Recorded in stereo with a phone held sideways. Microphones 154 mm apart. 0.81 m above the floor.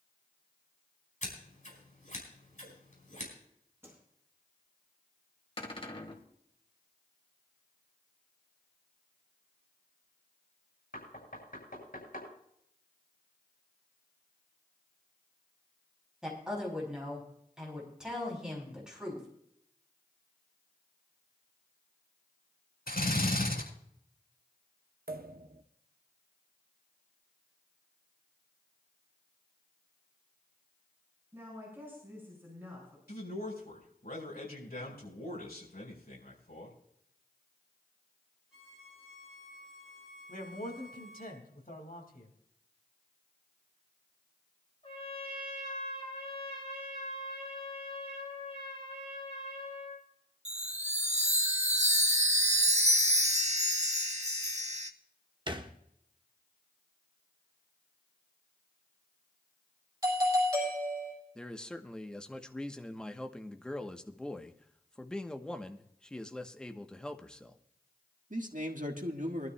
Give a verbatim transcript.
That other would know and would tell him the truth. Now, I guess this is enough. To the northward, rather edging down toward us, if anything, I thought. We are more than content with our lot here. There is certainly as much reason in my helping the girl as the boy, for being a woman, she is less able to help herself. These names are too numerous.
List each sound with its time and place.
1.2 s scissors: 60° left (ahead or behind), 4.5 m
3.8 s a whoosh: 15° right (ahead or behind), 5.5 m
5.6 s a cupboard door: 35° left (ahead or behind), 1.5 m
10.9 s knocking: 80° left, 6.5 m
16.2 s a woman speaking: 5° right (ahead or behind), 5.5 m
22.9 s a drill: 85° left, 8.5 m
25.1 s a pop: 80° right, 0.8 m
31.3 s a woman speaking: 15° right (ahead or behind), 5 m
33.1 s a man speaking: 85° left, 4.5 m
38.5 s a violin: 5° right (ahead or behind), 6.5 m
40.3 s a man speaking: 70° left (ahead or behind), 3 m
44.8 s a trumpet: 40° left (ahead or behind), 6 m
50.5 s a chime: 50° right (ahead or behind), 1.0 m
55.5 s a thud: 30° right (ahead or behind), 1.0 m
60.0 s a doorbell: 20° right (ahead or behind), 7.5 m
61.4 s a man speaking: 5° left (ahead or behind), 0.9 m
68.3 s a man speaking: 60° right (ahead or behind), 1.4 m